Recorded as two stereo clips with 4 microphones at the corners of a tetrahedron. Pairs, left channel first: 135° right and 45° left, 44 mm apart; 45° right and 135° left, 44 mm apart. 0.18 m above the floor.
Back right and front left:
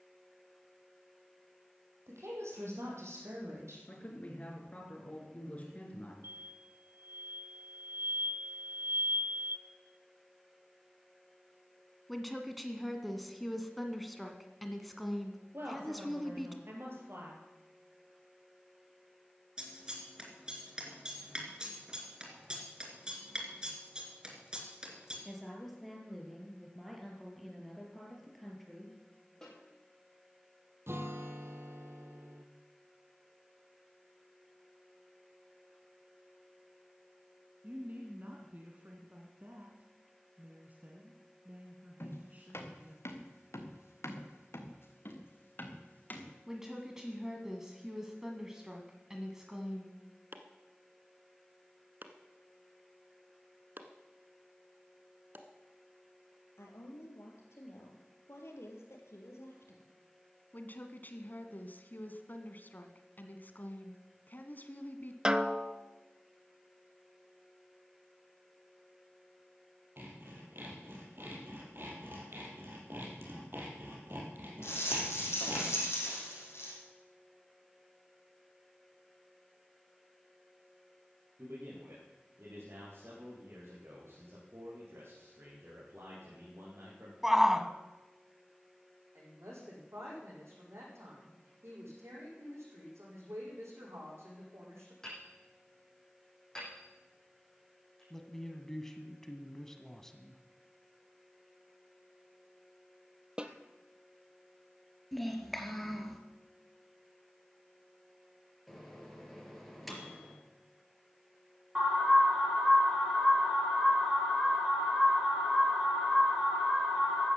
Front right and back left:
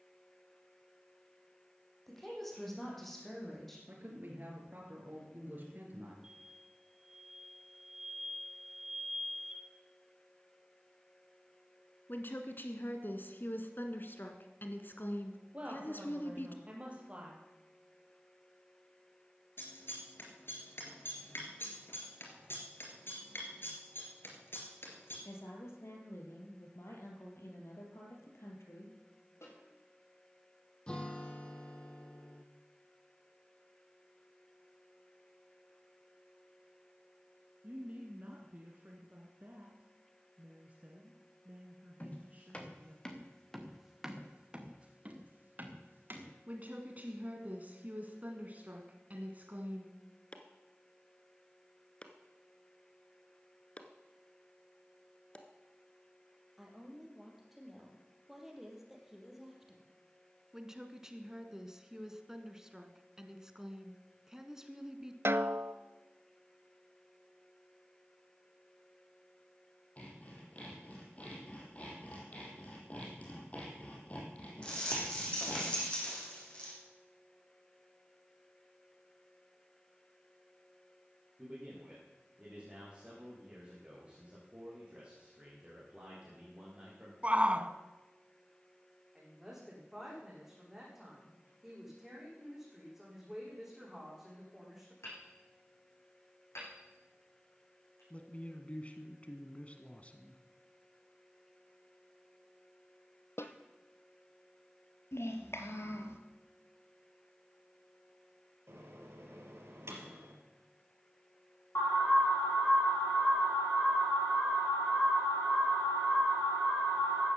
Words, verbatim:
The chemist was not discouraged. Why couldn't we have a proper Old English pantomime? When Chokichi heard this, he was thunderstruck and exclaimed, well, "Can this really be true? I must fly." As I was then living with my uncle in another part of the country, "You need not be afraid about that," Mary said, laying her hand assuringly on him. When Chokichi heard this, he was thunderstruck and exclaimed, "I only want to know what it is that he is after." When Chokichi heard this, he was thunderstruck and exclaimed, "Can this really be true?" To begin with, it is now several years ago since a poorly dressed stranger applied to me one night from Bob! And in less than five minutes from that time, he was tearing through the streets on his way to Mister Hobbs in the corner store. Let me introduce you to Miss Lawson. Nicole.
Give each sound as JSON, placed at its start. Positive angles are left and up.
{"t": 2.1, "sound": "a woman speaking", "azimuth_deg": 40, "distance_m": 6.0}
{"t": 3.9, "sound": "a man speaking", "azimuth_deg": 170, "distance_m": 3.5}
{"t": 6.2, "sound": "an explosion", "azimuth_deg": 55, "distance_m": 0.9}
{"t": 12.1, "sound": "a woman speaking", "azimuth_deg": -45, "distance_m": 1.8}
{"t": 15.5, "sound": "a woman speaking", "azimuth_deg": 70, "distance_m": 4.5}
{"t": 19.6, "sound": "scissors", "azimuth_deg": -25, "distance_m": 3.5}
{"t": 25.2, "sound": "a woman speaking", "azimuth_deg": -45, "distance_m": 4.0}
{"t": 29.4, "sound": "a snare drum", "azimuth_deg": -55, "distance_m": 9.5}
{"t": 30.9, "sound": "a guitar", "azimuth_deg": 20, "distance_m": 1.6}
{"t": 37.6, "sound": "a woman speaking", "azimuth_deg": 85, "distance_m": 1.7}
{"t": 42.0, "sound": "footsteps", "azimuth_deg": -100, "distance_m": 3.5}
{"t": 46.5, "sound": "a woman speaking", "azimuth_deg": 120, "distance_m": 1.8}
{"t": 50.3, "sound": "chopping", "azimuth_deg": 15, "distance_m": 1.4}
{"t": 56.6, "sound": "a woman speaking", "azimuth_deg": -145, "distance_m": 3.5}
{"t": 60.5, "sound": "a woman speaking", "azimuth_deg": -155, "distance_m": 1.6}
{"t": 65.2, "sound": "a snare drum", "azimuth_deg": 115, "distance_m": 0.6}
{"t": 70.0, "sound": "sawing", "azimuth_deg": 10, "distance_m": 4.5}
{"t": 74.6, "sound": "a rattle", "azimuth_deg": -115, "distance_m": 6.5}
{"t": 81.4, "sound": "a man speaking", "azimuth_deg": 70, "distance_m": 5.5}
{"t": 87.2, "sound": "a shout", "azimuth_deg": 125, "distance_m": 1.1}
{"t": 89.2, "sound": "a woman speaking", "azimuth_deg": 50, "distance_m": 8.5}
{"t": 95.0, "sound": "hammering", "azimuth_deg": -60, "distance_m": 8.5}
{"t": 98.1, "sound": "a man speaking", "azimuth_deg": -65, "distance_m": 1.3}
{"t": 103.4, "sound": "a snare drum", "azimuth_deg": -25, "distance_m": 1.2}
{"t": 105.1, "sound": "a child speaking", "azimuth_deg": -50, "distance_m": 2.5}
{"t": 108.7, "sound": "a microwave", "azimuth_deg": 135, "distance_m": 3.5}
{"t": 111.8, "sound": "an alarm", "azimuth_deg": -30, "distance_m": 5.5}